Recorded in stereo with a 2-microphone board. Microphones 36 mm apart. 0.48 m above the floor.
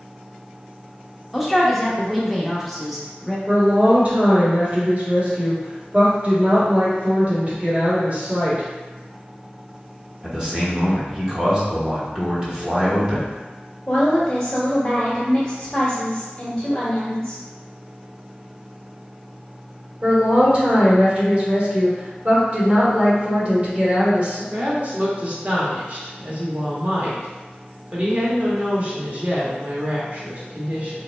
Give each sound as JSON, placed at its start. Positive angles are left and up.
{"t": 1.3, "sound": "a man speaking", "side_deg": 0, "distance_m": 0.7}
{"t": 3.5, "sound": "a woman speaking", "side_deg": -45, "distance_m": 1.7}
{"t": 10.2, "sound": "a man speaking", "side_deg": -20, "distance_m": 1.0}
{"t": 13.9, "sound": "a woman speaking", "side_deg": 20, "distance_m": 1.1}
{"t": 20.0, "sound": "a woman speaking", "side_deg": -40, "distance_m": 1.4}
{"t": 24.5, "sound": "a woman speaking", "side_deg": -45, "distance_m": 0.9}